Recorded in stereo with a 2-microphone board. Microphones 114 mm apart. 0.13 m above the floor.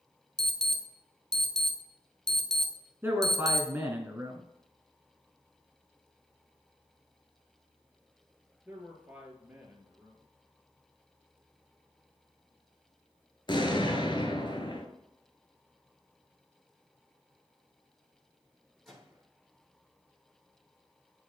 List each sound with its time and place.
0.4 s an alarm: 5° left (ahead or behind), 1.1 m
3.0 s a man speaking: 20° right (ahead or behind), 1.1 m
8.7 s a man speaking: 15° right (ahead or behind), 2 m
13.5 s an explosion: 45° left (ahead or behind), 1.3 m
18.9 s a microwave: centre (ahead or behind), 3.5 m